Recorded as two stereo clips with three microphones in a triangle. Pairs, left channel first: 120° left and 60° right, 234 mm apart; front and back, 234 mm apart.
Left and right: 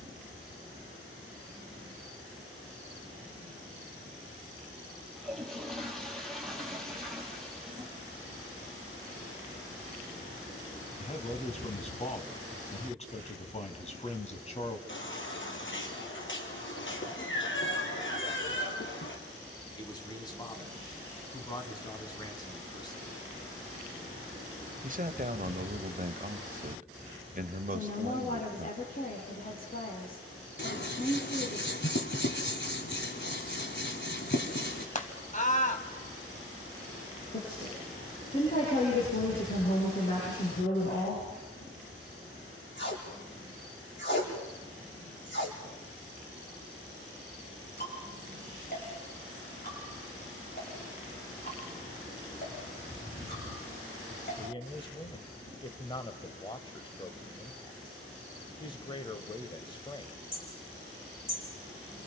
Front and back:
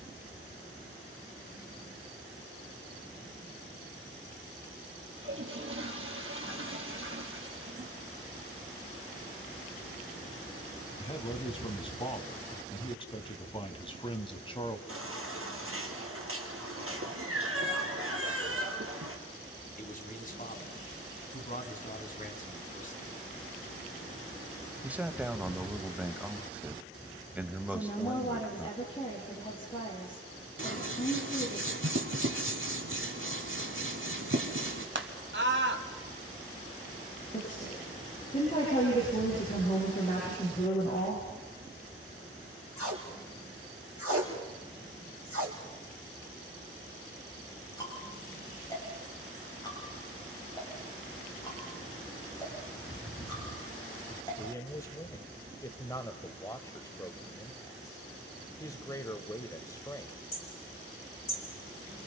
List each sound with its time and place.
5.2 s a toilet flushing: 150° right, 3 m
11.0 s a man speaking: 65° left, 1.8 m
14.9 s a baby crying: 155° left, 3 m
19.8 s a man speaking: 50° left, 3 m
24.8 s a man speaking: 100° right, 1.2 m
27.7 s a woman speaking: 70° left, 7.5 m
30.6 s scissors: 155° left, 1.8 m
35.0 s a scream: 170° left, 2 m
37.3 s a woman speaking: 65° left, 8.5 m
42.8 s tape being pulled: 160° left, 5 m
47.8 s ticking: 75° left, 7.5 m
54.4 s a man speaking: 65° left, 1.0 m
60.3 s hammering: 25° left, 3 m